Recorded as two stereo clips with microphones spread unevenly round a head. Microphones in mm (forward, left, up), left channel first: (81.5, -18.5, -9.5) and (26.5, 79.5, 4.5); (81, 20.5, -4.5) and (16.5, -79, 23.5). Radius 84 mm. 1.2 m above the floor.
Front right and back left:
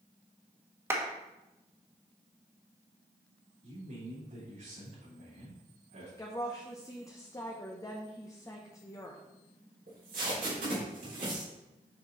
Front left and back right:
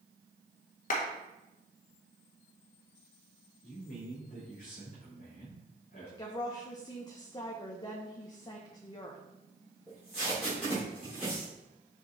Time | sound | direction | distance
0.9 | a clap | 50° left | 1.5 m
3.6 | a man speaking | 100° left | 3 m
6.2 | a woman speaking | straight ahead | 1.0 m
9.9 | tape being pulled | 150° left | 3.5 m